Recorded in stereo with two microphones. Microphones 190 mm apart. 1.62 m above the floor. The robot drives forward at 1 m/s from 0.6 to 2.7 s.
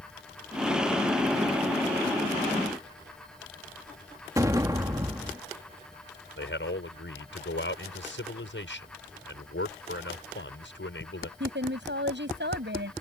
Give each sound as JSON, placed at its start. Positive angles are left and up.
{"t": 4.4, "sound": "an explosion", "side_deg": -15}
{"t": 6.4, "sound": "a man speaking", "side_deg": 85}
{"t": 11.4, "sound": "a woman speaking", "side_deg": -70}